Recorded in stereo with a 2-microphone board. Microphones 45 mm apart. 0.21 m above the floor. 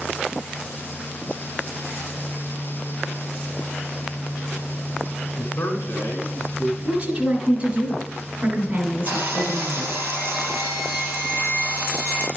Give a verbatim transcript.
Third today. What would you like me to do? Her companions have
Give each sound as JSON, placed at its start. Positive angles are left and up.
{"t": 5.4, "sound": "a man speaking", "side_deg": 55, "distance_m": 2.5}
{"t": 6.8, "sound": "a woman speaking", "side_deg": -25, "distance_m": 1.6}
{"t": 9.1, "sound": "sawing", "side_deg": -60, "distance_m": 2.5}